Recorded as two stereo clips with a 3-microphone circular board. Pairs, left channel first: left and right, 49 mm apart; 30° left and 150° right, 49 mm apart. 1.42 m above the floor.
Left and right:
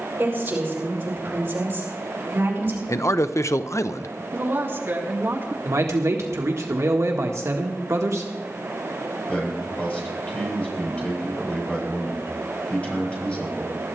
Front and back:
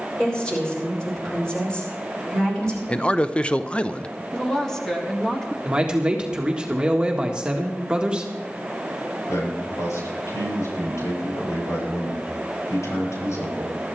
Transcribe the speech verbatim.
Yes, Jason, said the princess. And I can t- An artificial island. In Alaska, and what? Am I too late to reach the railway by seven, brothers? Then, whilst he was being taken away by the wind, he turned to his uncle.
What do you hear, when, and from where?
0.2 s a woman speaking: 40° right, 7 m
2.9 s a man speaking: 100° left, 0.7 m
4.3 s a woman speaking: 45° right, 3 m
5.7 s a man speaking: 75° right, 1.7 m
9.3 s a man speaking: 30° left, 9 m